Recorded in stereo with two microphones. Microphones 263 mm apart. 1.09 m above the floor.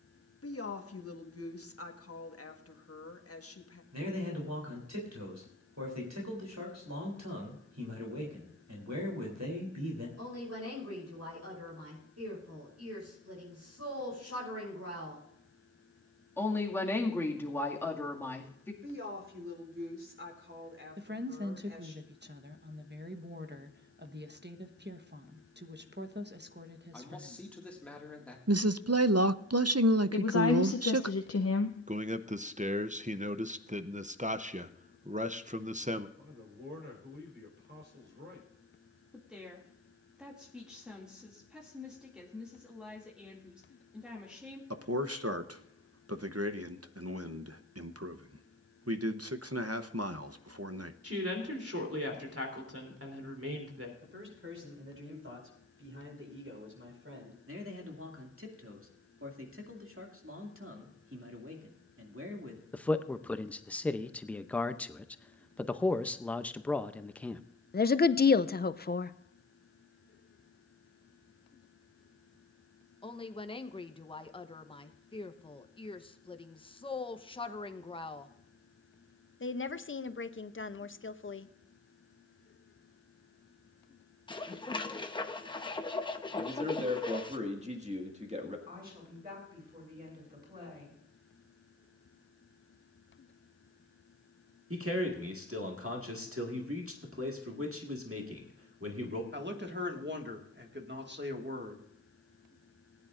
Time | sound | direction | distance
0.4 | a woman speaking | 60° left (ahead or behind) | 1.5 m
3.9 | a man speaking | 80° right | 3.5 m
10.2 | a woman speaking | 75° right (ahead or behind) | 6 m
16.4 | a woman speaking | 10° left (ahead or behind) | 2 m
18.8 | a woman speaking | 50° right (ahead or behind) | 3.5 m
21.0 | a woman speaking | 40° right (ahead or behind) | 1.2 m
26.9 | a man speaking | 5° left (ahead or behind) | 1.9 m
28.5 | a woman speaking | 65° right (ahead or behind) | 0.5 m
30.1 | a woman speaking | 65° left (ahead or behind) | 0.7 m
31.9 | a man speaking | 30° right (ahead or behind) | 0.6 m
36.2 | a man speaking | 45° right (ahead or behind) | 4 m
39.1 | a woman speaking | 5° right (ahead or behind) | 2.5 m
44.7 | a man speaking | 65° right (ahead or behind) | 0.9 m
51.0 | a woman speaking | 65° right (ahead or behind) | 3.5 m
54.0 | a man speaking | 50° right (ahead or behind) | 5 m
57.5 | a man speaking | 55° right (ahead or behind) | 2.5 m
62.7 | a man speaking | 5° left (ahead or behind) | 0.6 m
67.7 | a woman speaking | 40° left (ahead or behind) | 0.5 m
73.0 | a woman speaking | 20° left (ahead or behind) | 0.9 m
79.4 | a woman speaking | 50° left (ahead or behind) | 0.7 m
84.3 | dishes clattering | 20° left (ahead or behind) | 0.8 m
86.4 | a man speaking | 25° right (ahead or behind) | 1.9 m
88.7 | a woman speaking | 35° right (ahead or behind) | 8 m
94.7 | a man speaking | 55° right (ahead or behind) | 1.8 m
99.3 | a man speaking | 45° right (ahead or behind) | 1.7 m